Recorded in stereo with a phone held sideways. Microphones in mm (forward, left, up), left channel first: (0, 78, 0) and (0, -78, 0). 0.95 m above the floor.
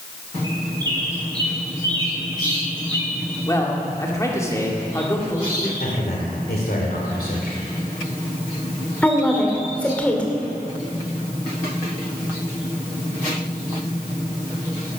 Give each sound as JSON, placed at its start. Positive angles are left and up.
{"t": 0.4, "sound": "a bird", "side_deg": -25, "distance_m": 3.5}
{"t": 3.5, "sound": "a man speaking", "side_deg": 20, "distance_m": 2.0}
{"t": 5.8, "sound": "a man speaking", "side_deg": 75, "distance_m": 2.5}
{"t": 9.0, "sound": "a woman speaking", "side_deg": 10, "distance_m": 2.5}